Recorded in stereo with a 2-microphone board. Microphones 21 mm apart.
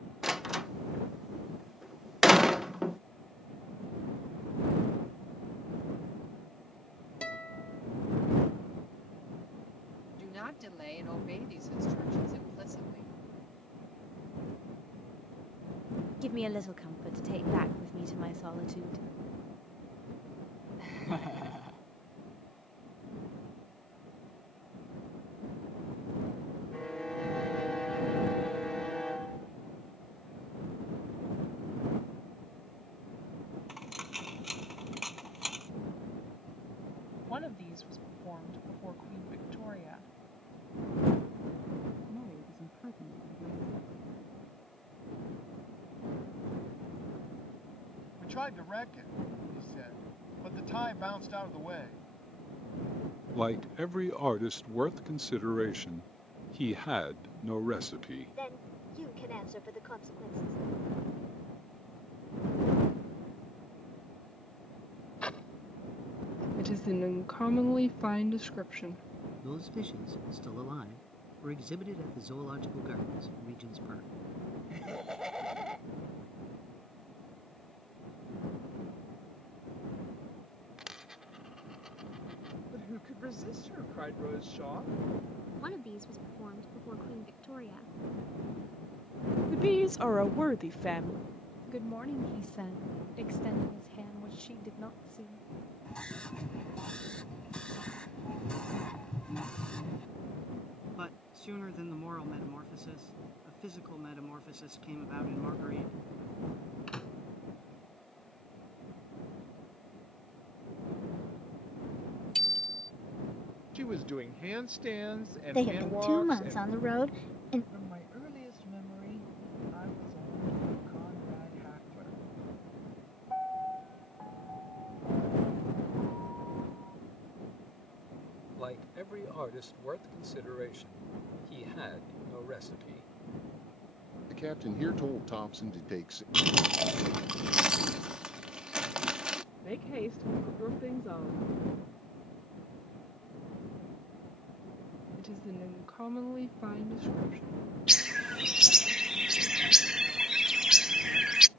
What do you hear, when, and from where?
0.2 s a door slam: 20° right (ahead or behind)
7.2 s a guitar: 65° left (ahead or behind)
10.2 s a woman speaking: 5° right (ahead or behind)
16.2 s a woman speaking: 35° right (ahead or behind)
20.8 s laughter: 5° right (ahead or behind)
26.7 s a violin: 25° left (ahead or behind)
33.7 s a dropped coin: 10° right (ahead or behind)
37.3 s a woman speaking: 45° left (ahead or behind)
42.1 s a woman speaking: 15° right (ahead or behind)
48.2 s a man speaking: 70° left (ahead or behind)
53.4 s a man speaking: 15° right (ahead or behind)
58.4 s a woman speaking: 60° left (ahead or behind)
65.2 s a zipper: 60° left (ahead or behind)
66.5 s a woman speaking: 40° left (ahead or behind)
69.4 s a man speaking: 50° right (ahead or behind)
74.7 s laughter: 30° right (ahead or behind)
80.8 s a dropped coin: 30° right (ahead or behind)
82.7 s a woman speaking: 30° right (ahead or behind)
85.6 s a woman speaking: 50° left (ahead or behind)
89.5 s a woman speaking: 15° left (ahead or behind)
91.7 s a woman speaking: 55° left (ahead or behind)
95.8 s a scream: 50° left (ahead or behind)
101.0 s a man speaking: 30° right (ahead or behind)
106.9 s a microwave: 40° left (ahead or behind)
112.3 s a bicycle bell: 20° left (ahead or behind)
113.8 s a woman speaking: 70° right (ahead or behind)
115.5 s a woman speaking: 75° left (ahead or behind)
117.7 s a woman speaking: 35° right (ahead or behind)
123.3 s a piano: 20° right (ahead or behind)
128.6 s a man speaking: centre (ahead or behind)
134.3 s a man speaking: 20° right (ahead or behind)
136.3 s chewing: 50° right (ahead or behind)
139.6 s a woman speaking: 50° left (ahead or behind)
145.1 s a woman speaking: 50° right (ahead or behind)
147.9 s a bird: 40° right (ahead or behind)